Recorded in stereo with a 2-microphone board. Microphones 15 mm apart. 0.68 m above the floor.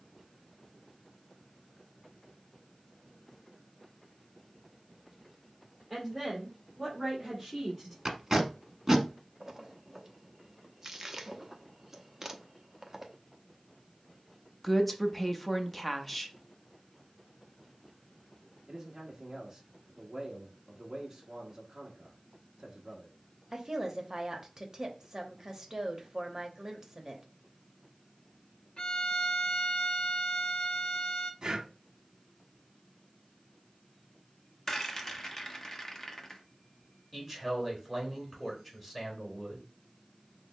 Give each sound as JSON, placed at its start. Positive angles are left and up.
{"t": 5.9, "sound": "a woman speaking", "side_deg": -10, "distance_m": 2.5}
{"t": 8.1, "sound": "tape being pulled", "side_deg": -20, "distance_m": 1.0}
{"t": 9.4, "sound": "a splash", "side_deg": -25, "distance_m": 0.6}
{"t": 14.6, "sound": "a woman speaking", "side_deg": 5, "distance_m": 0.7}
{"t": 18.7, "sound": "a man speaking", "side_deg": -25, "distance_m": 0.9}
{"t": 23.5, "sound": "a woman speaking", "side_deg": -40, "distance_m": 1.0}
{"t": 28.8, "sound": "a violin", "side_deg": 75, "distance_m": 0.6}
{"t": 31.4, "sound": "breathing", "side_deg": -40, "distance_m": 0.7}
{"t": 34.7, "sound": "a rattle", "side_deg": 20, "distance_m": 0.8}
{"t": 37.1, "sound": "a man speaking", "side_deg": -5, "distance_m": 3.5}